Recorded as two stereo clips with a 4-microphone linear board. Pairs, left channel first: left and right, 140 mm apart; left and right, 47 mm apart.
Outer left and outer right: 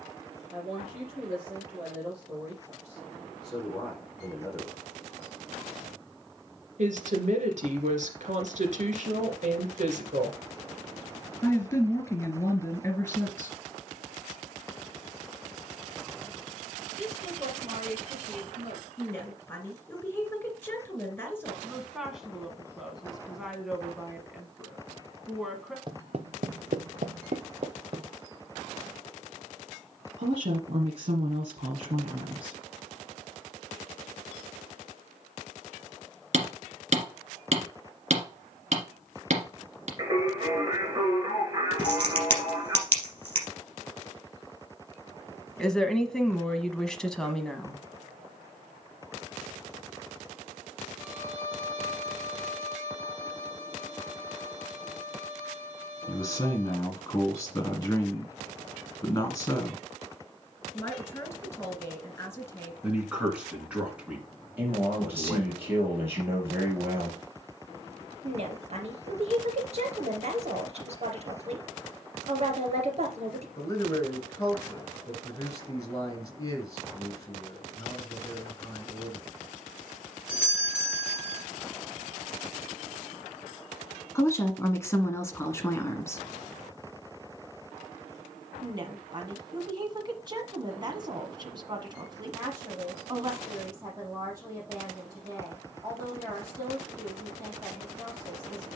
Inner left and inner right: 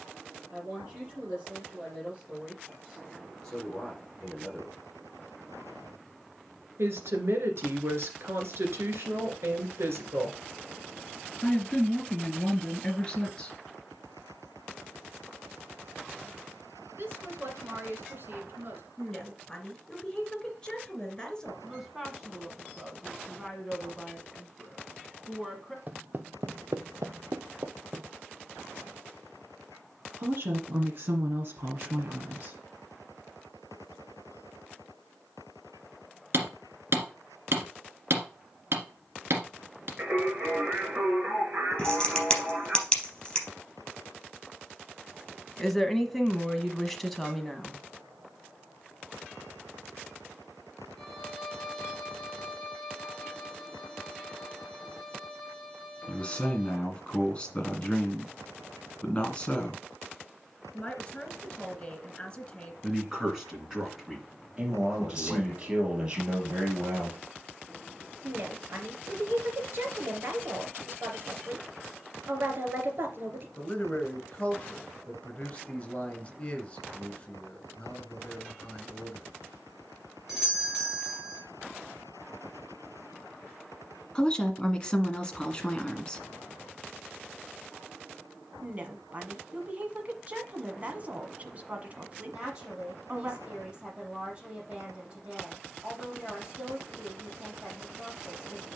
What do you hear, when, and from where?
0.5 s a woman speaking: 15° right (ahead or behind), 4 m
3.4 s a man speaking: 5° left (ahead or behind), 4 m
6.8 s a woman speaking: 60° right (ahead or behind), 2 m
11.4 s a woman speaking: 20° left (ahead or behind), 3 m
17.0 s a woman speaking: 50° right (ahead or behind), 2.5 m
19.0 s a woman speaking: 15° left (ahead or behind), 3 m
21.6 s a woman speaking: 5° right (ahead or behind), 1.3 m
25.9 s footsteps: 35° right (ahead or behind), 1.1 m; by 28.1 s 40° right (ahead or behind), 1.3 m
30.2 s a woman speaking: 45° right (ahead or behind), 1.3 m
36.3 s hammering: 55° right (ahead or behind), 1.8 m
40.0 s singing: 25° right (ahead or behind), 3.5 m
41.8 s a crack: 15° left (ahead or behind), 3.5 m
45.6 s a woman speaking: 5° left (ahead or behind), 1.0 m
51.0 s a violin: 15° left (ahead or behind), 5.5 m
56.1 s a man speaking: 25° left (ahead or behind), 2.5 m
60.7 s a woman speaking: 20° left (ahead or behind), 2.5 m
62.8 s a man speaking: 10° right (ahead or behind), 2.5 m
64.6 s a man speaking: 15° right (ahead or behind), 3.5 m
68.2 s a woman speaking: 50° right (ahead or behind), 2.5 m
73.6 s a man speaking: 25° left (ahead or behind), 2.5 m
80.3 s a doorbell: 5° right (ahead or behind), 4.5 m
84.2 s a woman speaking: 20° left (ahead or behind), 1.4 m
88.6 s a woman speaking: 35° right (ahead or behind), 1.4 m
92.3 s a woman speaking: 15° right (ahead or behind), 4.5 m